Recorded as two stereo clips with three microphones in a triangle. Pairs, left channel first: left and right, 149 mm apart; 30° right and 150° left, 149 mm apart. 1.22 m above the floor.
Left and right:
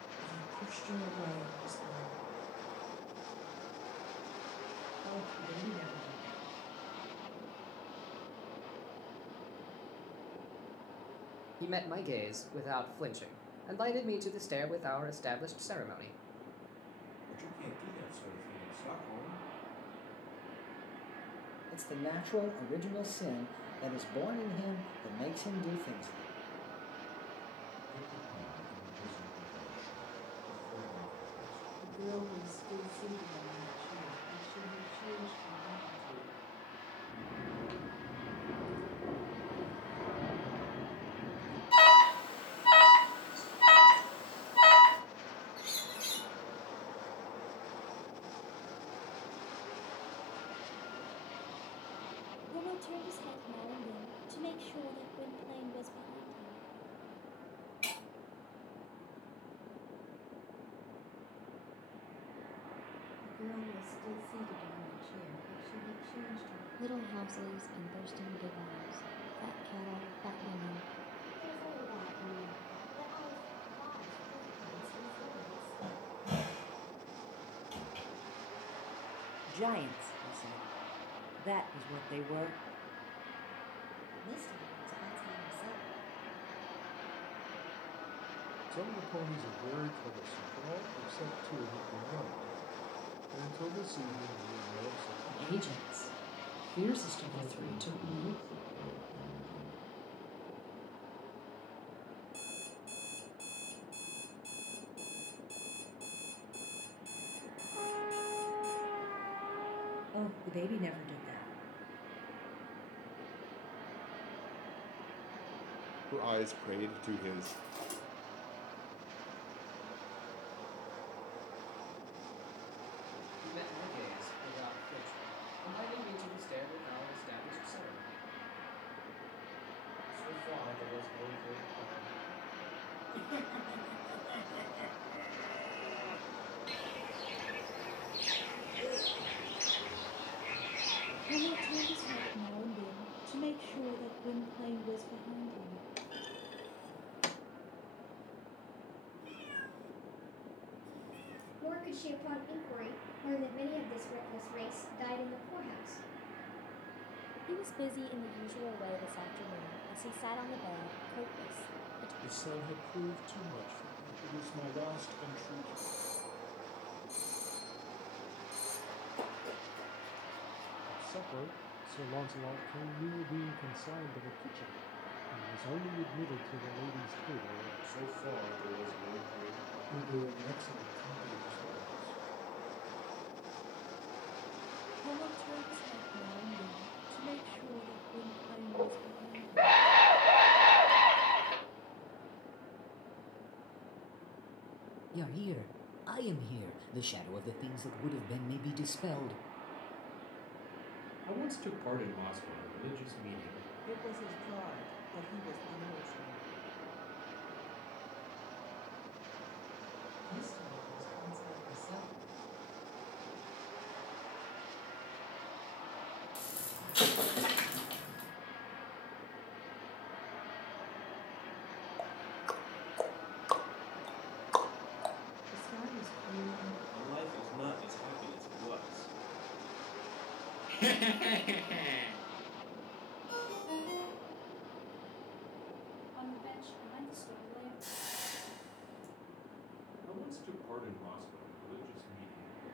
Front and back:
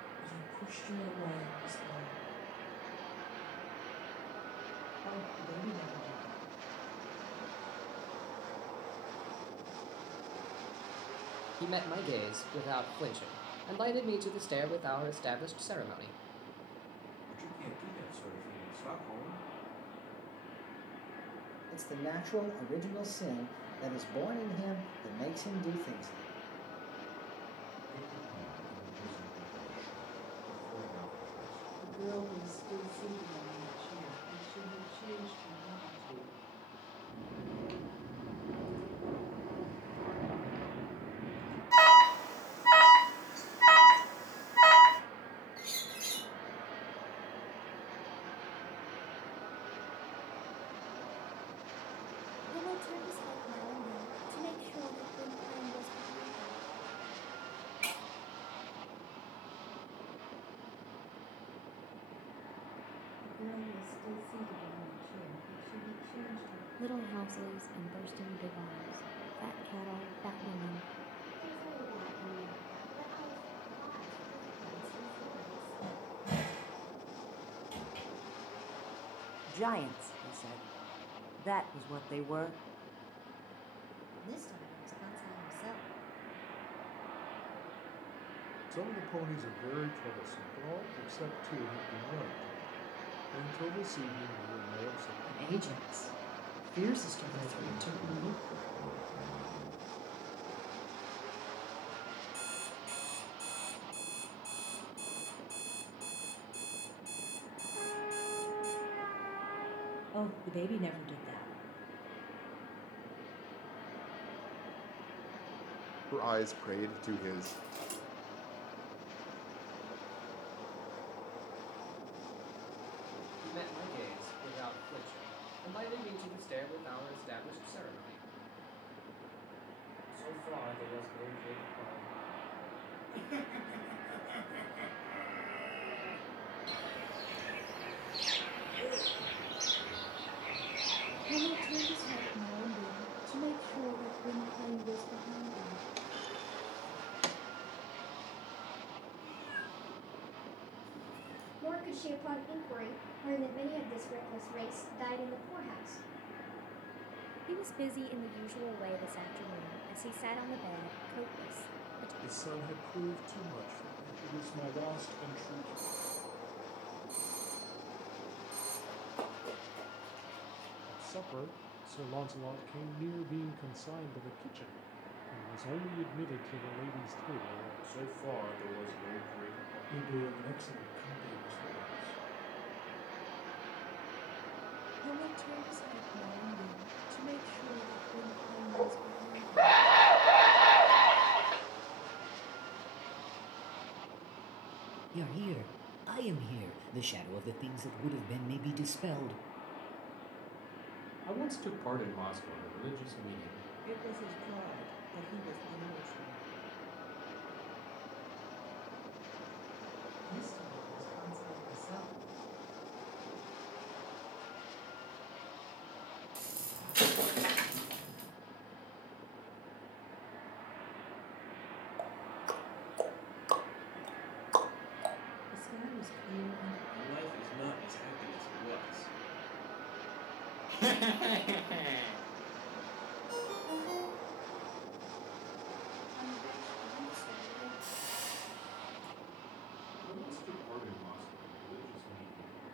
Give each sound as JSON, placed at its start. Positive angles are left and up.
{"t": 0.2, "sound": "a woman speaking", "azimuth_deg": 0, "distance_m": 1.4}
{"t": 5.0, "sound": "a woman speaking", "azimuth_deg": -75, "distance_m": 1.5}
{"t": 11.6, "sound": "a man speaking", "azimuth_deg": -155, "distance_m": 0.9}
{"t": 17.3, "sound": "a man speaking", "azimuth_deg": 55, "distance_m": 2.5}
{"t": 21.7, "sound": "a man speaking", "azimuth_deg": 35, "distance_m": 1.2}
{"t": 27.9, "sound": "a man speaking", "azimuth_deg": -130, "distance_m": 4.5}
{"t": 31.8, "sound": "a woman speaking", "azimuth_deg": -125, "distance_m": 3.5}
{"t": 37.1, "sound": "snoring", "azimuth_deg": 165, "distance_m": 1.7}
{"t": 41.7, "sound": "an alarm", "azimuth_deg": 35, "distance_m": 1.1}
{"t": 45.6, "sound": "a bird", "azimuth_deg": 145, "distance_m": 4.5}
{"t": 52.5, "sound": "a woman speaking", "azimuth_deg": 45, "distance_m": 0.9}
{"t": 57.8, "sound": "breaking glass", "azimuth_deg": -135, "distance_m": 5.0}
{"t": 63.2, "sound": "a woman speaking", "azimuth_deg": 180, "distance_m": 0.9}
{"t": 66.8, "sound": "a woman speaking", "azimuth_deg": -135, "distance_m": 0.6}
{"t": 71.3, "sound": "a woman speaking", "azimuth_deg": 140, "distance_m": 5.0}
{"t": 75.8, "sound": "a cupboard door", "azimuth_deg": -55, "distance_m": 4.5}
{"t": 79.5, "sound": "a woman speaking", "azimuth_deg": -105, "distance_m": 0.8}
{"t": 84.2, "sound": "a woman speaking", "azimuth_deg": -145, "distance_m": 1.4}
{"t": 88.7, "sound": "a man speaking", "azimuth_deg": -145, "distance_m": 1.1}
{"t": 95.2, "sound": "a woman speaking", "azimuth_deg": 140, "distance_m": 1.4}
{"t": 97.3, "sound": "a man speaking", "azimuth_deg": 130, "distance_m": 1.5}
{"t": 102.3, "sound": "an alarm clock", "azimuth_deg": 40, "distance_m": 3.0}
{"t": 107.8, "sound": "a trumpet", "azimuth_deg": -40, "distance_m": 1.9}
{"t": 110.1, "sound": "a woman speaking", "azimuth_deg": -75, "distance_m": 1.1}
{"t": 116.1, "sound": "a man speaking", "azimuth_deg": -90, "distance_m": 0.6}
{"t": 117.4, "sound": "crushing", "azimuth_deg": 150, "distance_m": 4.0}
{"t": 123.4, "sound": "a man speaking", "azimuth_deg": -110, "distance_m": 2.5}
{"t": 130.1, "sound": "a man speaking", "azimuth_deg": -135, "distance_m": 4.5}
{"t": 133.1, "sound": "laughter", "azimuth_deg": 140, "distance_m": 2.5}
{"t": 136.7, "sound": "footsteps", "azimuth_deg": 180, "distance_m": 1.4}
{"t": 141.3, "sound": "a woman speaking", "azimuth_deg": 95, "distance_m": 0.7}
{"t": 146.0, "sound": "a clunk", "azimuth_deg": 115, "distance_m": 0.6}
{"t": 149.2, "sound": "a cat meowing", "azimuth_deg": -90, "distance_m": 1.9}
{"t": 151.6, "sound": "a woman speaking", "azimuth_deg": 70, "distance_m": 2.5}
{"t": 157.5, "sound": "a woman speaking", "azimuth_deg": 145, "distance_m": 0.5}
{"t": 162.2, "sound": "a woman speaking", "azimuth_deg": 40, "distance_m": 0.9}
{"t": 164.2, "sound": "a man speaking", "azimuth_deg": -55, "distance_m": 1.9}
{"t": 165.8, "sound": "a doorbell", "azimuth_deg": 75, "distance_m": 1.5}
{"t": 168.9, "sound": "running footsteps", "azimuth_deg": -110, "distance_m": 3.5}
{"t": 170.9, "sound": "a man speaking", "azimuth_deg": 60, "distance_m": 0.6}
{"t": 177.8, "sound": "a man speaking", "azimuth_deg": -105, "distance_m": 1.6}
{"t": 179.9, "sound": "a man speaking", "azimuth_deg": -65, "distance_m": 1.8}
{"t": 185.0, "sound": "a woman speaking", "azimuth_deg": 165, "distance_m": 0.7}
{"t": 188.7, "sound": "a scream", "azimuth_deg": -95, "distance_m": 3.0}
{"t": 195.1, "sound": "a man speaking", "azimuth_deg": 140, "distance_m": 0.9}
{"t": 201.3, "sound": "a man speaking", "azimuth_deg": -90, "distance_m": 1.8}
{"t": 203.8, "sound": "a woman speaking", "azimuth_deg": 160, "distance_m": 1.4}
{"t": 210.2, "sound": "a woman speaking", "azimuth_deg": -135, "distance_m": 5.0}
{"t": 216.3, "sound": "an explosion", "azimuth_deg": 140, "distance_m": 1.9}
{"t": 222.0, "sound": "ticking", "azimuth_deg": 175, "distance_m": 0.9}
{"t": 225.5, "sound": "a woman speaking", "azimuth_deg": 175, "distance_m": 1.0}
{"t": 226.9, "sound": "a man speaking", "azimuth_deg": -40, "distance_m": 2.0}
{"t": 230.7, "sound": "laughter", "azimuth_deg": 85, "distance_m": 1.2}
{"t": 233.3, "sound": "a ringtone", "azimuth_deg": 115, "distance_m": 2.0}
{"t": 236.2, "sound": "a woman speaking", "azimuth_deg": 145, "distance_m": 2.5}
{"t": 237.8, "sound": "a hiss", "azimuth_deg": 180, "distance_m": 2.0}
{"t": 240.1, "sound": "a man speaking", "azimuth_deg": -145, "distance_m": 3.5}